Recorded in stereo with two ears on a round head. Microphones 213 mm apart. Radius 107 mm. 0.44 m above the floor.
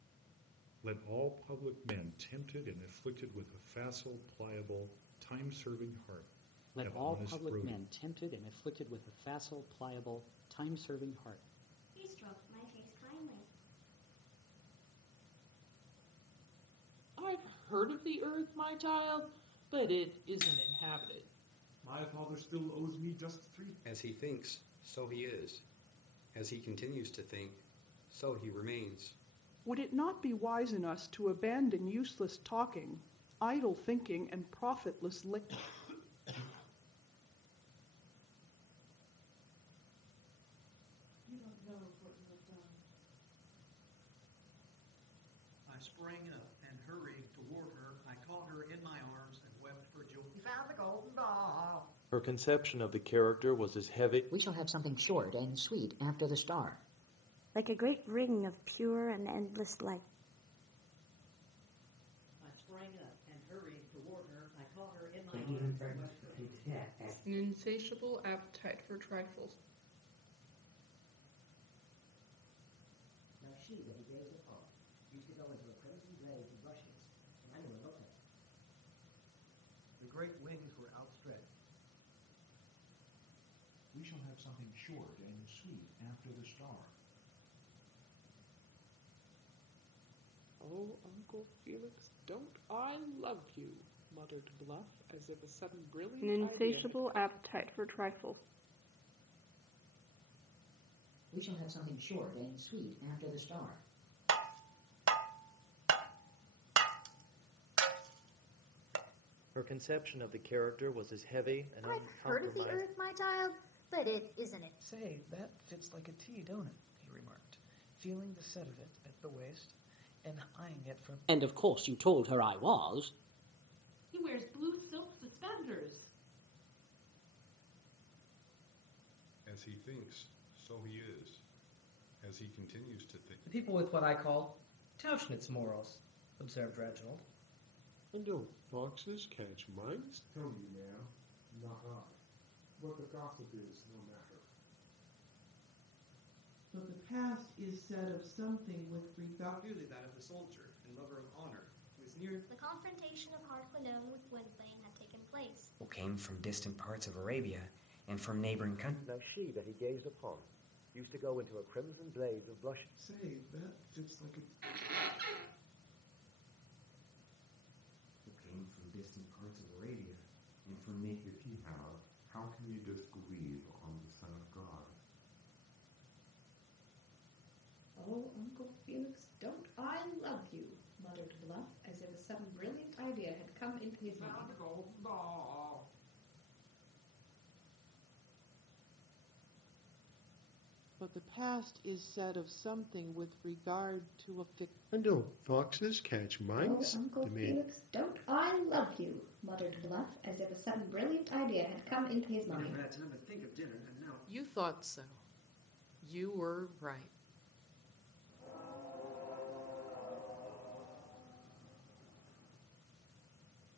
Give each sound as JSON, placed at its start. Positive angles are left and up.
{"t": 0.8, "sound": "a man speaking", "side_deg": -45, "distance_m": 1.6}
{"t": 6.8, "sound": "a man speaking", "side_deg": 20, "distance_m": 1.0}
{"t": 11.9, "sound": "a woman speaking", "side_deg": 35, "distance_m": 5.5}
{"t": 17.2, "sound": "a woman speaking", "side_deg": -25, "distance_m": 1.5}
{"t": 20.4, "sound": "a microwave", "side_deg": 40, "distance_m": 1.0}
{"t": 21.8, "sound": "a man speaking", "side_deg": -15, "distance_m": 6.5}
{"t": 23.9, "sound": "a man speaking", "side_deg": 35, "distance_m": 1.8}
{"t": 29.7, "sound": "a woman speaking", "side_deg": 5, "distance_m": 0.8}
{"t": 35.5, "sound": "a cough", "side_deg": 30, "distance_m": 3.5}
{"t": 41.3, "sound": "a woman speaking", "side_deg": 0, "distance_m": 10.0}
{"t": 45.7, "sound": "a man speaking", "side_deg": -45, "distance_m": 3.5}
{"t": 50.3, "sound": "a man speaking", "side_deg": -55, "distance_m": 3.0}
{"t": 52.1, "sound": "a man speaking", "side_deg": 25, "distance_m": 1.0}
{"t": 54.3, "sound": "a man speaking", "side_deg": -20, "distance_m": 1.2}
{"t": 57.5, "sound": "a woman speaking", "side_deg": -10, "distance_m": 0.7}
{"t": 62.4, "sound": "a man speaking", "side_deg": 5, "distance_m": 9.5}
{"t": 65.3, "sound": "a man speaking", "side_deg": -10, "distance_m": 9.5}
{"t": 67.2, "sound": "a woman speaking", "side_deg": -45, "distance_m": 1.8}
{"t": 73.4, "sound": "a man speaking", "side_deg": 45, "distance_m": 4.0}
{"t": 80.0, "sound": "a man speaking", "side_deg": -65, "distance_m": 2.0}
{"t": 83.9, "sound": "a man speaking", "side_deg": 35, "distance_m": 3.5}
{"t": 90.6, "sound": "a woman speaking", "side_deg": -25, "distance_m": 1.3}
{"t": 96.2, "sound": "a woman speaking", "side_deg": -5, "distance_m": 0.9}
{"t": 101.3, "sound": "a man speaking", "side_deg": -15, "distance_m": 8.5}
{"t": 104.3, "sound": "tapping", "side_deg": -55, "distance_m": 1.2}
{"t": 109.5, "sound": "a man speaking", "side_deg": -35, "distance_m": 1.0}
{"t": 111.8, "sound": "a woman speaking", "side_deg": 15, "distance_m": 1.9}
{"t": 114.8, "sound": "a man speaking", "side_deg": -5, "distance_m": 1.8}
{"t": 121.3, "sound": "a man speaking", "side_deg": -25, "distance_m": 0.8}
{"t": 124.1, "sound": "a woman speaking", "side_deg": -5, "distance_m": 6.0}
{"t": 129.5, "sound": "a man speaking", "side_deg": 50, "distance_m": 1.7}
{"t": 133.5, "sound": "a man speaking", "side_deg": 40, "distance_m": 1.9}
{"t": 138.1, "sound": "a man speaking", "side_deg": -25, "distance_m": 1.3}
{"t": 140.3, "sound": "a man speaking", "side_deg": -10, "distance_m": 8.5}
{"t": 146.7, "sound": "a woman speaking", "side_deg": -30, "distance_m": 5.5}
{"t": 149.6, "sound": "a man speaking", "side_deg": 5, "distance_m": 7.5}
{"t": 152.5, "sound": "a woman speaking", "side_deg": -55, "distance_m": 2.5}
{"t": 155.8, "sound": "a man speaking", "side_deg": 0, "distance_m": 2.5}
{"t": 159.1, "sound": "a man speaking", "side_deg": -10, "distance_m": 1.3}
{"t": 163.0, "sound": "a man speaking", "side_deg": 5, "distance_m": 6.5}
{"t": 164.6, "sound": "a squeak", "side_deg": -40, "distance_m": 3.0}
{"t": 168.3, "sound": "a man speaking", "side_deg": 15, "distance_m": 6.5}
{"t": 171.2, "sound": "a man speaking", "side_deg": 10, "distance_m": 5.0}
{"t": 178.0, "sound": "a woman speaking", "side_deg": 15, "distance_m": 9.0}
{"t": 184.1, "sound": "a man speaking", "side_deg": 30, "distance_m": 5.0}
{"t": 191.0, "sound": "a woman speaking", "side_deg": -20, "distance_m": 0.7}
{"t": 194.9, "sound": "a man speaking", "side_deg": 35, "distance_m": 1.1}
{"t": 196.6, "sound": "a woman speaking", "side_deg": -20, "distance_m": 8.5}
{"t": 202.5, "sound": "a man speaking", "side_deg": 55, "distance_m": 6.0}
{"t": 204.3, "sound": "a woman speaking", "side_deg": 0, "distance_m": 1.1}
{"t": 208.3, "sound": "singing", "side_deg": 10, "distance_m": 7.5}